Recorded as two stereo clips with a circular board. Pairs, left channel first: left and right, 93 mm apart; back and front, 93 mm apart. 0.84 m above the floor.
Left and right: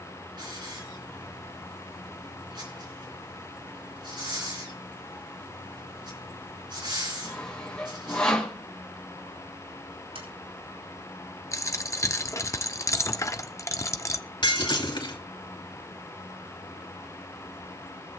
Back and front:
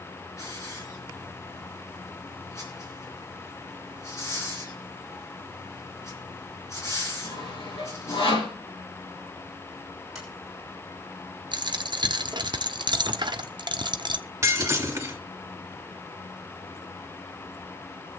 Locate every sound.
0.4 s a hiss: 125° right, 4.5 m
7.2 s sawing: 170° left, 5 m
10.2 s a sliding door: 90° right, 6 m
11.5 s a dropped coin: 35° left, 0.6 m
14.4 s breaking glass: 60° left, 3 m